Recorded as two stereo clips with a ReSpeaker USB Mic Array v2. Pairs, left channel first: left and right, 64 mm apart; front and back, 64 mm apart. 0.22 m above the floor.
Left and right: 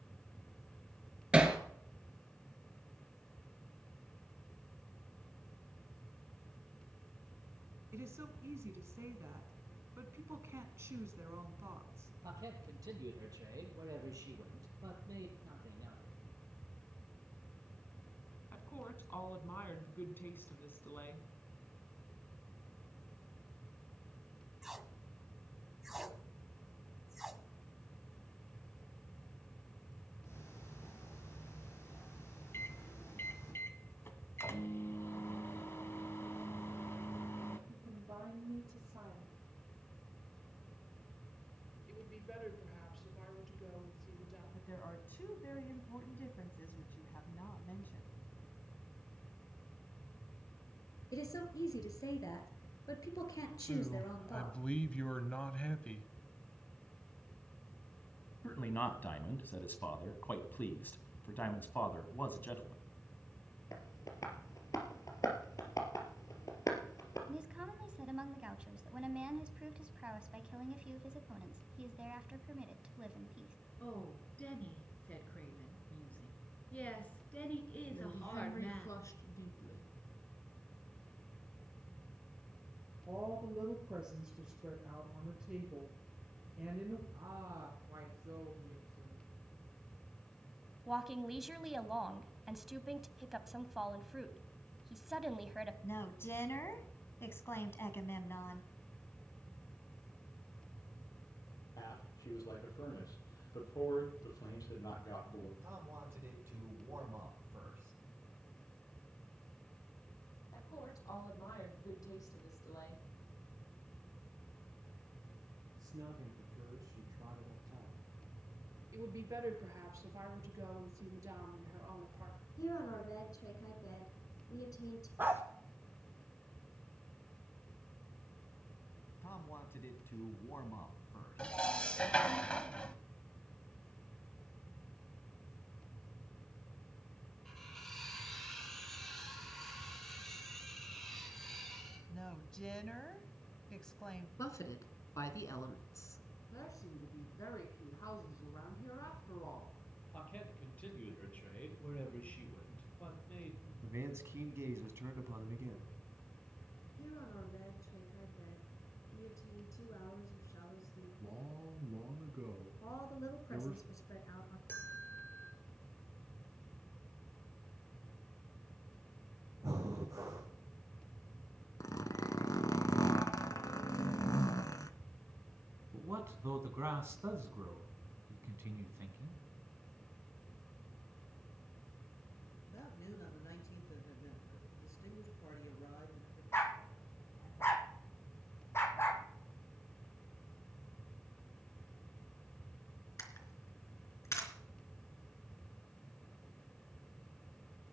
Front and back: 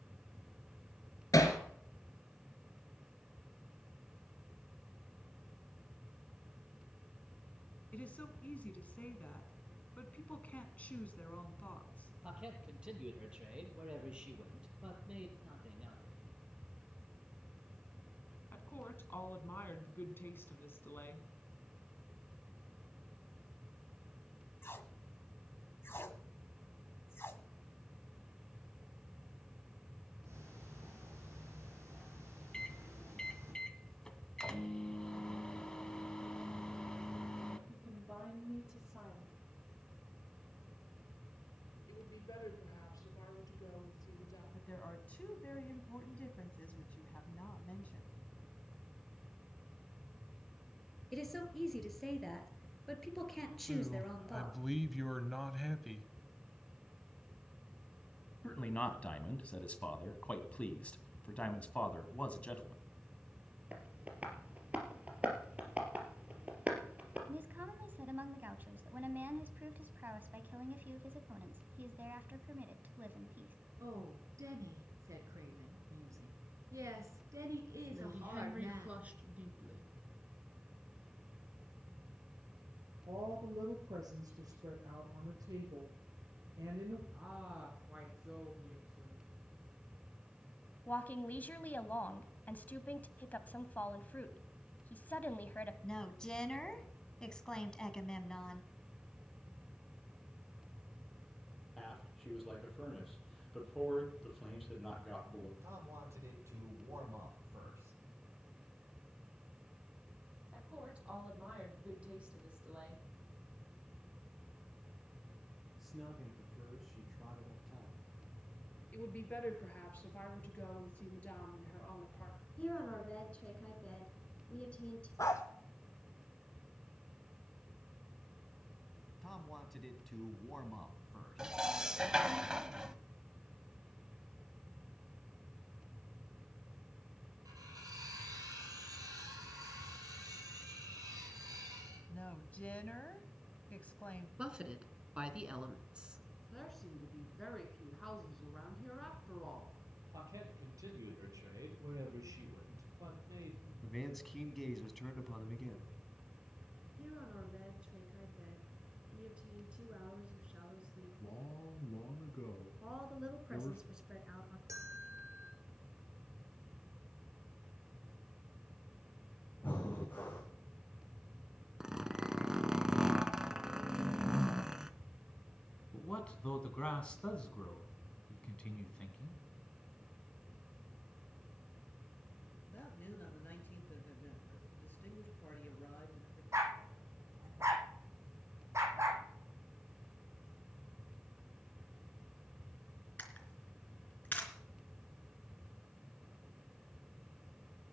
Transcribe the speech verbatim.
It is so easy to say that, but people can't choose their own thoughts. Paquette continued her trade wherever she went, but made nothing of it. At court, all admired the good taste of this delay. Better perhaps if I were to go through the dock. But there are two very important differences which you have not mentioned. It is so easy to say that, but people can't choose Two, their own thoughts. I believe you are not happy. Certainly not, Diamond, said his father, quite pleased, for Diamond's father was a gentleman. It is commonly said among the gauchos that when a man has proved his prowess by killing a few of his opponents, he is thereafter permitted to live in peace. Oh, Denny, said Craven, musing. Yes, Denny is Lady a hard Henry man. Flushed deeply. All the little presents were spread out on a table, and in a ah, quite so, mister. Walking leisurely along and stooping to pick up some fallen fruit, he suddenly heard a "No dinner?" exclaimed Agamemnon. She was like a furnace, but forward the flames had not got full. Tom wanted it to warm up first. At court, all admired the good taste of this delay. Snug and prepared, she trotted up path. It would be better, perhaps, if I were to go and see Madame in her own apartment. Here on our red trichyte bed, we attained. Tom wanted it to warm up first. No dinner? Exclaimed, buffeted by the elements. There seem to be very few houses around here after all. Paquette continued her trade wherever she went, but made... Van's keen gaze was turned upon him again. Here on our red trichyte bed, we obtained two hours of shallow sleep. Long, long ago. All the little presents were... were spread out on... What though the grass does grow? He continued thinking. About noon on the nineteenth of November, a distinguished party arrived at the...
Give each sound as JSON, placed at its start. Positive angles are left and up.
{"t": 1.3, "sound": "hammering", "azimuth_deg": -20, "distance_m": 2.5}
{"t": 7.9, "sound": "a woman speaking", "azimuth_deg": -60, "distance_m": 2.5}
{"t": 12.2, "sound": "a man speaking", "azimuth_deg": -105, "distance_m": 6.0}
{"t": 18.5, "sound": "a woman speaking", "azimuth_deg": 45, "distance_m": 2.0}
{"t": 24.6, "sound": "tape being pulled", "azimuth_deg": -10, "distance_m": 1.1}
{"t": 30.2, "sound": "ticking", "azimuth_deg": 135, "distance_m": 6.5}
{"t": 32.5, "sound": "a microwave", "azimuth_deg": 70, "distance_m": 1.5}
{"t": 37.7, "sound": "a woman speaking", "azimuth_deg": -110, "distance_m": 5.5}
{"t": 41.9, "sound": "a woman speaking", "azimuth_deg": 0, "distance_m": 3.5}
{"t": 44.5, "sound": "a woman speaking", "azimuth_deg": 55, "distance_m": 1.4}
{"t": 51.1, "sound": "a woman speaking", "azimuth_deg": 85, "distance_m": 3.5}
{"t": 53.6, "sound": "a man speaking", "azimuth_deg": 95, "distance_m": 0.9}
{"t": 58.4, "sound": "a man speaking", "azimuth_deg": 55, "distance_m": 1.8}
{"t": 63.7, "sound": "tapping", "azimuth_deg": 115, "distance_m": 3.0}
{"t": 67.3, "sound": "a woman speaking", "azimuth_deg": -150, "distance_m": 1.3}
{"t": 73.8, "sound": "a woman speaking", "azimuth_deg": 155, "distance_m": 3.5}
{"t": 77.9, "sound": "a woman speaking", "azimuth_deg": 115, "distance_m": 3.0}
{"t": 83.1, "sound": "a woman speaking", "azimuth_deg": -165, "distance_m": 4.0}
{"t": 87.1, "sound": "a woman speaking", "azimuth_deg": -110, "distance_m": 2.5}
{"t": 90.9, "sound": "a woman speaking", "azimuth_deg": -5, "distance_m": 1.2}
{"t": 95.8, "sound": "a woman speaking", "azimuth_deg": 70, "distance_m": 1.9}
{"t": 101.8, "sound": "a man speaking", "azimuth_deg": 90, "distance_m": 7.5}
{"t": 105.6, "sound": "a man speaking", "azimuth_deg": -145, "distance_m": 7.5}
{"t": 110.5, "sound": "a woman speaking", "azimuth_deg": 110, "distance_m": 9.5}
{"t": 115.8, "sound": "a man speaking", "azimuth_deg": -95, "distance_m": 4.0}
{"t": 118.9, "sound": "a woman speaking", "azimuth_deg": -65, "distance_m": 5.0}
{"t": 122.6, "sound": "a woman speaking", "azimuth_deg": 70, "distance_m": 8.0}
{"t": 125.2, "sound": "a dog barking", "azimuth_deg": -35, "distance_m": 1.9}
{"t": 129.2, "sound": "a man speaking", "azimuth_deg": 80, "distance_m": 1.2}
{"t": 131.4, "sound": "dishes clattering", "azimuth_deg": 120, "distance_m": 0.9}
{"t": 137.4, "sound": "cutlery clinking", "azimuth_deg": 175, "distance_m": 4.0}
{"t": 142.1, "sound": "a woman speaking", "azimuth_deg": 25, "distance_m": 1.0}
{"t": 144.4, "sound": "a woman speaking", "azimuth_deg": 105, "distance_m": 2.0}
{"t": 146.5, "sound": "a woman speaking", "azimuth_deg": 85, "distance_m": 2.5}
{"t": 150.1, "sound": "a man speaking", "azimuth_deg": 155, "distance_m": 5.0}
{"t": 153.8, "sound": "a man speaking", "azimuth_deg": -85, "distance_m": 2.0}
{"t": 157.0, "sound": "a woman speaking", "azimuth_deg": 110, "distance_m": 3.0}
{"t": 161.2, "sound": "a man speaking", "azimuth_deg": -40, "distance_m": 1.6}
{"t": 162.8, "sound": "a woman speaking", "azimuth_deg": 105, "distance_m": 2.5}
{"t": 164.7, "sound": "a bell", "azimuth_deg": 145, "distance_m": 2.5}
{"t": 169.6, "sound": "breathing", "azimuth_deg": -60, "distance_m": 3.5}
{"t": 171.8, "sound": "a zipper", "azimuth_deg": 100, "distance_m": 0.7}
{"t": 175.9, "sound": "a man speaking", "azimuth_deg": -65, "distance_m": 2.0}
{"t": 182.7, "sound": "a man speaking", "azimuth_deg": 60, "distance_m": 4.5}
{"t": 186.5, "sound": "a dog barking", "azimuth_deg": 140, "distance_m": 2.5}
{"t": 193.2, "sound": "a camera shutter", "azimuth_deg": 60, "distance_m": 3.5}